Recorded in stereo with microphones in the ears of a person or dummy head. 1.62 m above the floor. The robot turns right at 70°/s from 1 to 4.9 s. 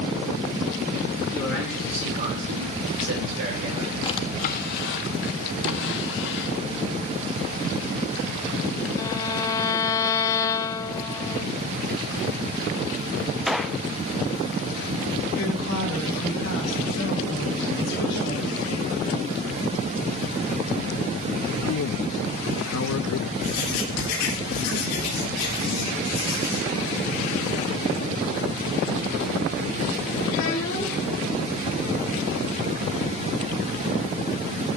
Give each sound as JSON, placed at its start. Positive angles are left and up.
{"t": 1.3, "sound": "a man speaking", "azimuth_deg": 165, "distance_m": 6.5}
{"t": 4.0, "sound": "a drawer", "side_deg": 25, "distance_m": 1.6}
{"t": 9.0, "sound": "a violin", "side_deg": 15, "distance_m": 0.5}
{"t": 13.5, "sound": "a gunshot", "side_deg": 0, "distance_m": 0.6}
{"t": 15.3, "sound": "a woman speaking", "side_deg": 60, "distance_m": 10.0}
{"t": 21.5, "sound": "a man speaking", "side_deg": 70, "distance_m": 0.5}
{"t": 23.4, "sound": "writing", "side_deg": 65, "distance_m": 8.5}
{"t": 30.3, "sound": "a child speaking", "side_deg": 60, "distance_m": 8.0}